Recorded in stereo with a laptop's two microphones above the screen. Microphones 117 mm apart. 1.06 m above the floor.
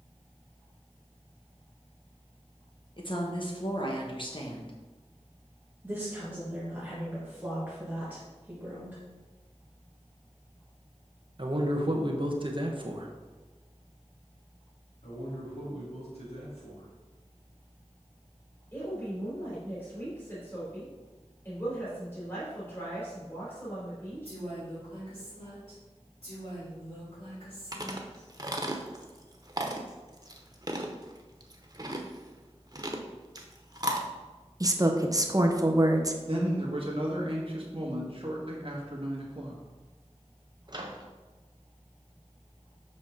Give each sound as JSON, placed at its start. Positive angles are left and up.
{"t": 3.0, "sound": "a woman speaking", "side_deg": 45, "distance_m": 1.1}
{"t": 5.8, "sound": "a woman speaking", "side_deg": -15, "distance_m": 1.4}
{"t": 11.4, "sound": "a man speaking", "side_deg": -45, "distance_m": 0.9}
{"t": 15.0, "sound": "a man speaking", "side_deg": 70, "distance_m": 2.5}
{"t": 18.7, "sound": "a woman speaking", "side_deg": 20, "distance_m": 3.0}
{"t": 24.2, "sound": "a woman speaking", "side_deg": 50, "distance_m": 3.0}
{"t": 27.7, "sound": "chewing", "side_deg": -35, "distance_m": 0.8}
{"t": 34.6, "sound": "a woman speaking", "side_deg": -30, "distance_m": 0.7}
{"t": 36.3, "sound": "a man speaking", "side_deg": -50, "distance_m": 1.4}
{"t": 40.7, "sound": "a microwave", "side_deg": -40, "distance_m": 0.7}